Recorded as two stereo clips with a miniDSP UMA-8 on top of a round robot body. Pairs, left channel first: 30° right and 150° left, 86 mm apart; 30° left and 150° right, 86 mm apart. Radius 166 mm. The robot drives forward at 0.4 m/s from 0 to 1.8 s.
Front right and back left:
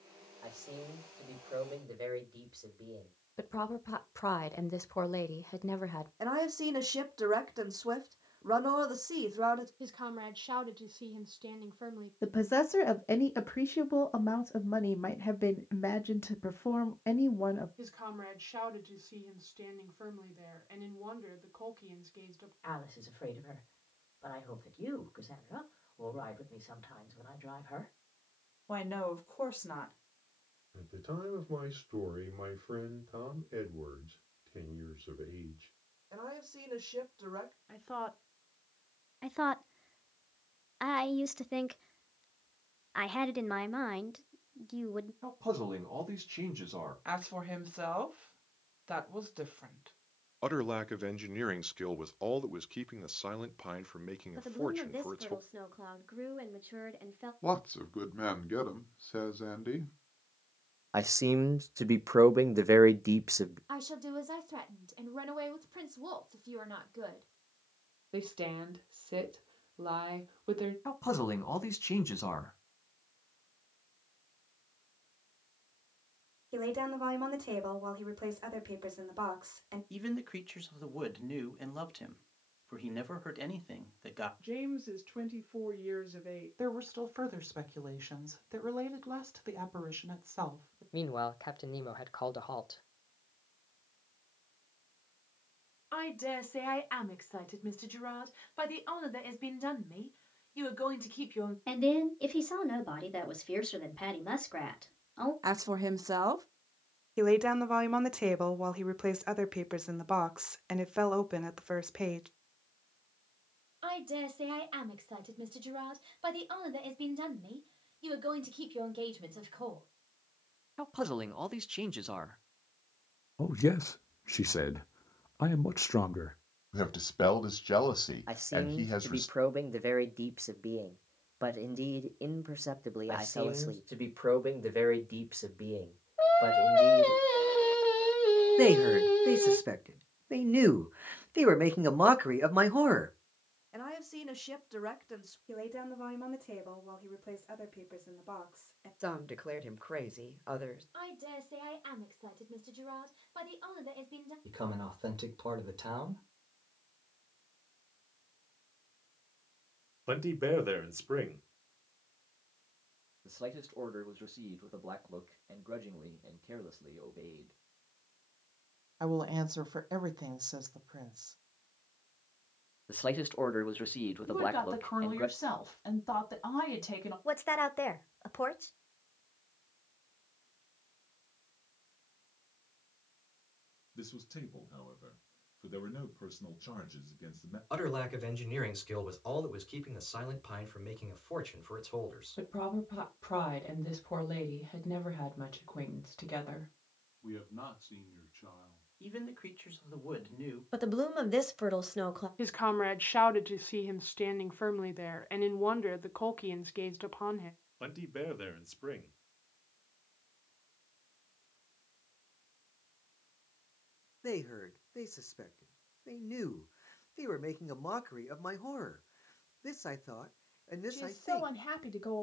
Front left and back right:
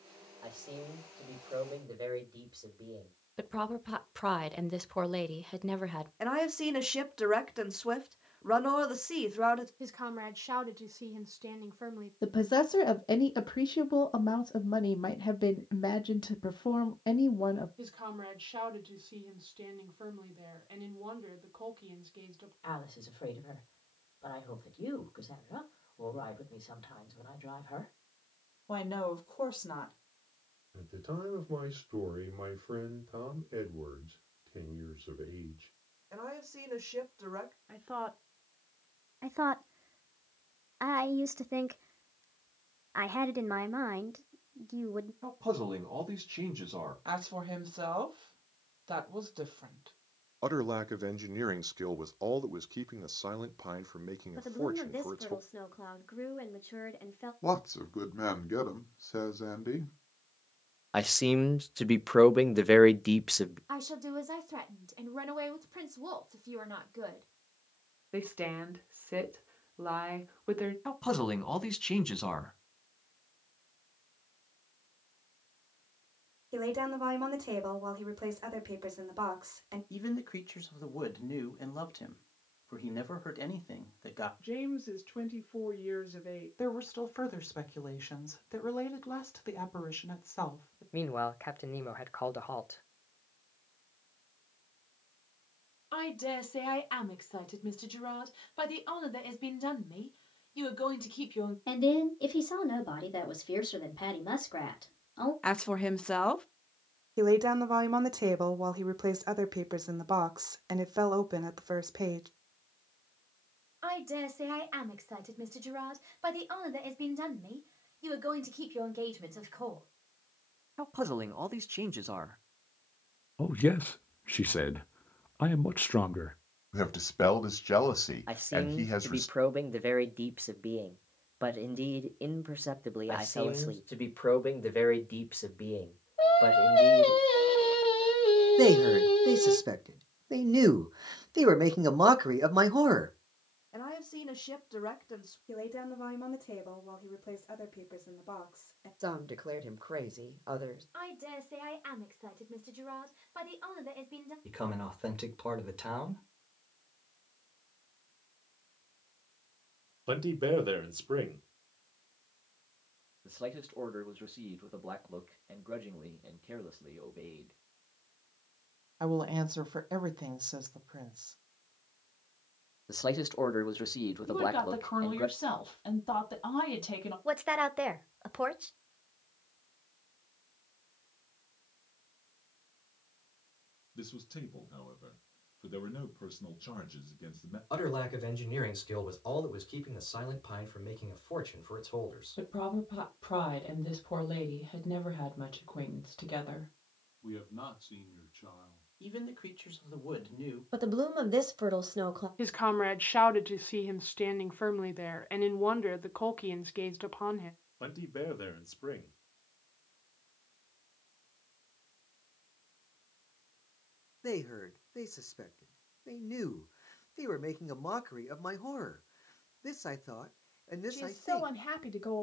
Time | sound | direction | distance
0.4 | a man speaking | straight behind | 1.8 m
3.4 | a woman speaking | 65° right | 0.7 m
6.2 | a woman speaking | 130° left | 1.3 m
9.8 | a woman speaking | 165° left | 0.7 m
12.2 | a woman speaking | 25° left | 0.6 m
17.8 | a woman speaking | 165° right | 1.6 m
22.6 | a woman speaking | 35° left | 1.9 m
28.7 | a woman speaking | 30° left | 1.7 m
30.7 | a man speaking | 175° right | 2 m
36.1 | a woman speaking | 165° left | 1.7 m
37.7 | a woman speaking | 110° right | 0.9 m
39.2 | a woman speaking | 130° right | 0.6 m
45.2 | a man speaking | 170° right | 1.5 m
47.0 | a woman speaking | 135° right | 1.3 m
50.4 | a man speaking | 130° right | 0.5 m
54.4 | a woman speaking | 85° left | 1.3 m
57.4 | a man speaking | 30° left | 0.9 m
60.9 | a man speaking | 120° left | 0.5 m
63.7 | a woman speaking | 175° left | 1.5 m
68.1 | a woman speaking | 140° left | 1.2 m
70.8 | a man speaking | 45° right | 1.1 m
76.5 | a woman speaking | straight behind | 2 m
79.9 | a man speaking | 60° left | 1.2 m
84.4 | a woman speaking | 85° left | 1.1 m
86.6 | a woman speaking | 90° left | 1.2 m
90.9 | a man speaking | 25° right | 0.6 m
95.9 | a woman speaking | 35° left | 1.4 m
101.7 | a woman speaking | 50° left | 1.9 m
105.4 | a woman speaking | 110° left | 0.6 m
107.2 | a woman speaking | 130° right | 0.8 m
113.8 | a woman speaking | 155° left | 1.6 m
120.8 | a man speaking | 135° right | 0.6 m
123.4 | a man speaking | 25° right | 0.5 m
126.7 | a man speaking | 10° right | 0.9 m
128.3 | a man speaking | 170° left | 0.8 m
133.1 | a man speaking | 95° left | 1.4 m
136.2 | singing | 45° left | 0.5 m
138.6 | a man speaking | 150° right | 0.8 m
143.7 | a woman speaking | 60° left | 1.1 m
145.5 | a woman speaking | 50° left | 1.8 m
149.0 | a woman speaking | 135° right | 1.1 m
150.9 | a woman speaking | 150° left | 1.4 m
154.4 | a man speaking | 135° left | 1.4 m
160.1 | a man speaking | 155° right | 1.2 m
163.2 | a man speaking | 160° left | 1.1 m
169.0 | a woman speaking | straight behind | 0.9 m
172.9 | a man speaking | 30° left | 0.7 m
174.3 | a woman speaking | 20° left | 1.9 m
177.2 | a woman speaking | 80° right | 0.8 m
183.9 | a man speaking | 10° left | 1.9 m
187.7 | a man speaking | 55° left | 2.5 m
192.4 | a woman speaking | 25° left | 1.8 m
197.2 | a man speaking | 25° left | 2 m
199.0 | a man speaking | 35° left | 1.8 m
200.7 | a woman speaking | 125° right | 1.0 m
202.4 | a woman speaking | 5° right | 0.7 m
207.8 | a man speaking | 65° left | 1.3 m
214.2 | a man speaking | 5° left | 0.7 m
220.9 | a woman speaking | 5° left | 1.1 m